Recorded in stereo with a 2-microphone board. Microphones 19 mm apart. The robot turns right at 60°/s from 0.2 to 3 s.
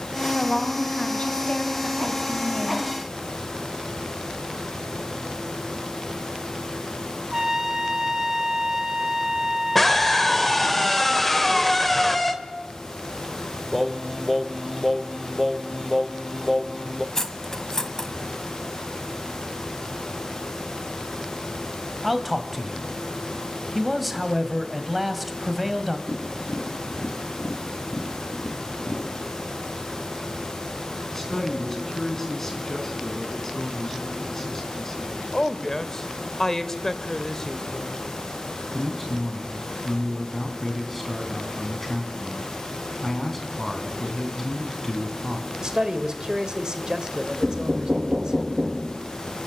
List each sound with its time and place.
0.3 s a woman speaking: 35° left, 2.5 m; by 2.9 s 175° right, 2.5 m
7.3 s a trumpet: 25° right (ahead or behind), 1.6 m
9.8 s a scream: 15° left (ahead or behind), 1.8 m
13.7 s singing: 5° right (ahead or behind), 0.8 m
17.1 s cutlery clinking: 30° left (ahead or behind), 1.3 m
22.0 s a man speaking: 5° right (ahead or behind), 2 m
26.1 s tapping: 60° left (ahead or behind), 4 m
31.1 s a man speaking: 20° left (ahead or behind), 3.5 m
35.3 s a woman speaking: 25° left (ahead or behind), 1.5 m
38.7 s a man speaking: 10° left (ahead or behind), 3.5 m
45.6 s a man speaking: 40° right (ahead or behind), 1.7 m
47.4 s knocking: 70° right (ahead or behind), 7 m